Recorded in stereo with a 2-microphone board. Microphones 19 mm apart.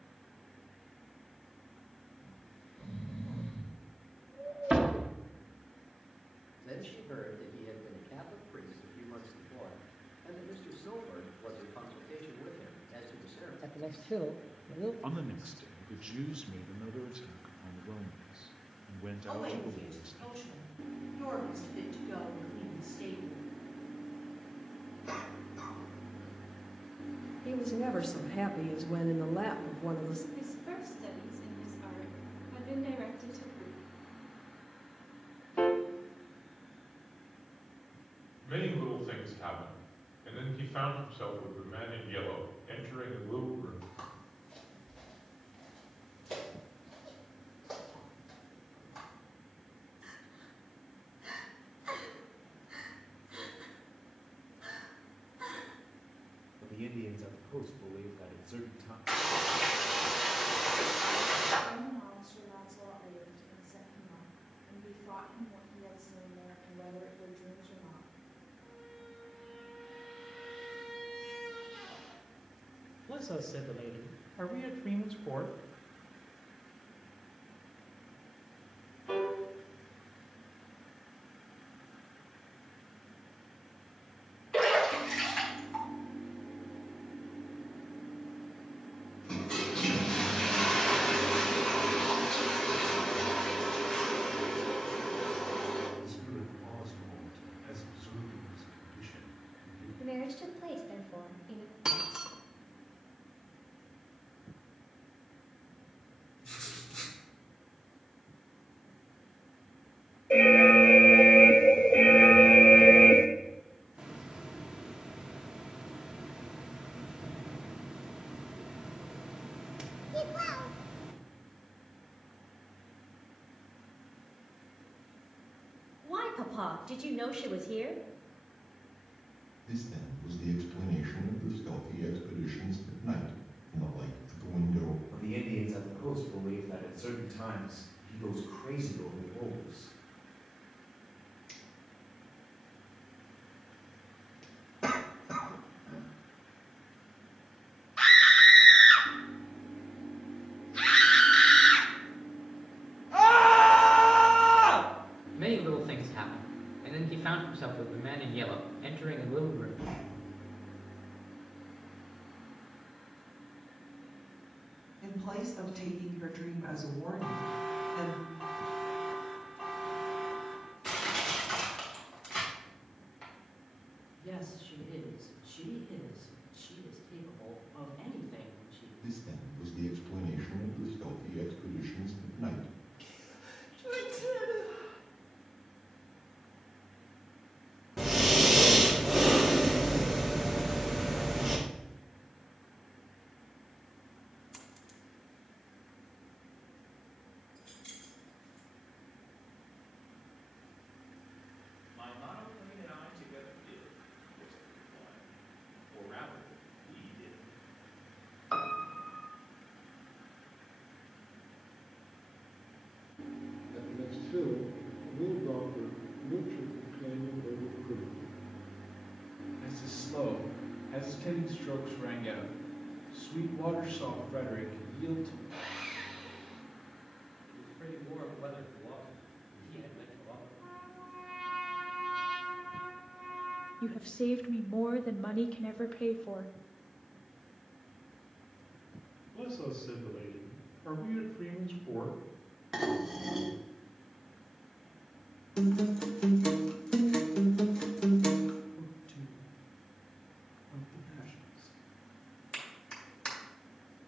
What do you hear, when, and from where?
2.2 s snoring: 65° left (ahead or behind), 1.7 m
4.7 s a door slam: 45° right (ahead or behind), 1.0 m
6.6 s a man speaking: 75° left (ahead or behind), 1.4 m
13.6 s a man speaking: 20° left (ahead or behind), 0.6 m
15.0 s a man speaking: 55° right (ahead or behind), 0.6 m
19.3 s a woman speaking: 35° left (ahead or behind), 3 m
25.1 s a cough: 10° right (ahead or behind), 2.5 m
27.4 s a woman speaking: 20° left (ahead or behind), 0.9 m
30.3 s a woman speaking: 15° right (ahead or behind), 2.5 m
35.6 s a piano: 65° left (ahead or behind), 0.5 m
38.4 s a man speaking: 40° left (ahead or behind), 3.5 m
43.8 s footsteps: 50° left (ahead or behind), 2.5 m; by 49.1 s centre (ahead or behind), 5 m
50.0 s crying: 45° right (ahead or behind), 1.6 m
56.6 s a man speaking: 60° right (ahead or behind), 0.8 m
59.1 s frying: 15° right (ahead or behind), 4 m
61.6 s a woman speaking: 10° left (ahead or behind), 3 m
68.6 s a squeak: 30° left (ahead or behind), 4 m
73.1 s a man speaking: 30° left (ahead or behind), 1.0 m
79.1 s a piano: 45° left (ahead or behind), 2.5 m
84.5 s a splash: 25° left (ahead or behind), 2.5 m
89.3 s a toilet flushing: 50° left (ahead or behind), 2 m
96.0 s a man speaking: 10° right (ahead or behind), 3.5 m
100.0 s a woman speaking: 5° left (ahead or behind), 2 m
101.8 s breaking glass: 30° right (ahead or behind), 1.1 m
106.4 s writing: 40° left (ahead or behind), 1.9 m
110.3 s an alarm: 70° left (ahead or behind), 0.5 m
114.0 s a hiss: 50° right (ahead or behind), 0.9 m
120.1 s a child speaking: 35° left (ahead or behind), 0.5 m
126.0 s a woman speaking: 40° right (ahead or behind), 1.4 m
129.7 s a man speaking: centre (ahead or behind), 3 m
135.1 s a man speaking: 20° left (ahead or behind), 4 m
141.5 s a finger snap: 15° left (ahead or behind), 2 m
144.8 s a cough: 15° left (ahead or behind), 1.5 m
148.0 s a scream: 40° left (ahead or behind), 0.8 m
155.4 s a man speaking: 85° right, 0.9 m
159.8 s a door slam: 5° right (ahead or behind), 4 m
165.0 s a woman speaking: 20° left (ahead or behind), 4 m
167.2 s a buzzer: 10° left (ahead or behind), 1.6 m
170.8 s crushing: 35° left (ahead or behind), 2.5 m
174.2 s a woman speaking: 40° left (ahead or behind), 3 m
179.0 s a man speaking: 10° left (ahead or behind), 3 m
183.0 s a sneeze: 15° left (ahead or behind), 4 m
188.0 s breathing: 5° right (ahead or behind), 1.9 m
194.5 s a dropped coin: 10° left (ahead or behind), 1.3 m
197.6 s keys jangling: 40° left (ahead or behind), 4 m
201.9 s a man speaking: 20° left (ahead or behind), 4.5 m
208.5 s a piano: 20° left (ahead or behind), 0.8 m
213.7 s a man speaking: 35° left (ahead or behind), 2.5 m
219.6 s a man speaking: 60° left (ahead or behind), 1.7 m
225.5 s sawing: 10° right (ahead or behind), 2.5 m
227.5 s a man speaking: 60° left (ahead or behind), 1.9 m
230.6 s a trumpet: 10° right (ahead or behind), 2 m
233.8 s a woman speaking: 60° left (ahead or behind), 0.6 m
239.3 s a man speaking: 75° left (ahead or behind), 2.0 m
242.7 s dishes clattering: 25° right (ahead or behind), 1.5 m
245.6 s a guitar: 35° left (ahead or behind), 0.8 m
248.8 s a man speaking: 80° left, 1.4 m
252.5 s a clap: 80° left, 2.0 m